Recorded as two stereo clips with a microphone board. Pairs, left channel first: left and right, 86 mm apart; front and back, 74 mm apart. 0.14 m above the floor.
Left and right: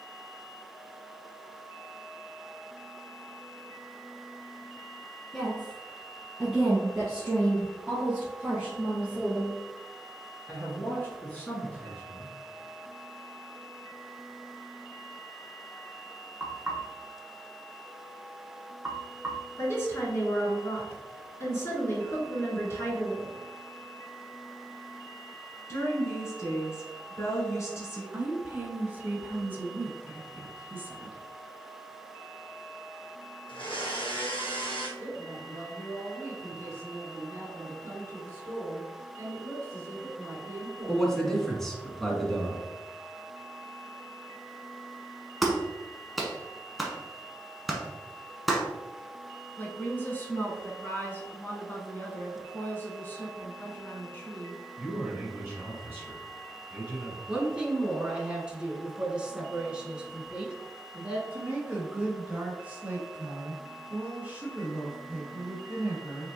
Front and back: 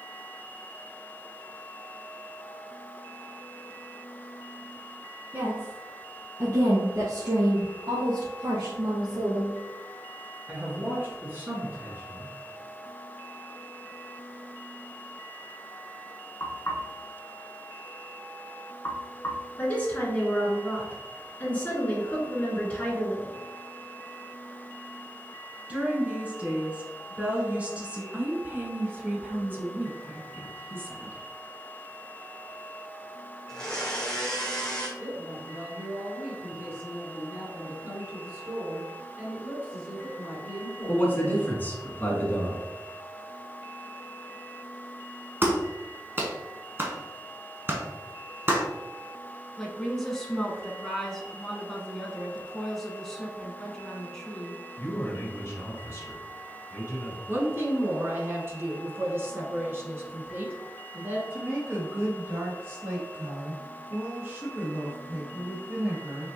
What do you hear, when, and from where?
5.3 s a woman speaking: 170° left, 1.1 m; by 9.6 s 175° right, 3.5 m
10.5 s a man speaking: 140° left, 1.7 m
16.4 s knocking: 25° right, 1.4 m
19.6 s a woman speaking: 55° left, 2.0 m
25.7 s a woman speaking: 120° left, 1.3 m
28.1 s a woman speaking: 140° right, 1.2 m
33.5 s a blender: 80° left, 1.2 m
35.0 s a woman speaking: 130° right, 2 m
40.9 s a man speaking: 10° left, 1.4 m
45.4 s a clap: straight behind, 1.0 m
49.6 s a woman speaking: 75° left, 1.2 m
54.8 s a man speaking: 15° right, 1.9 m
57.3 s a woman speaking: 160° right, 1.2 m
61.3 s a woman speaking: 150° right, 1.5 m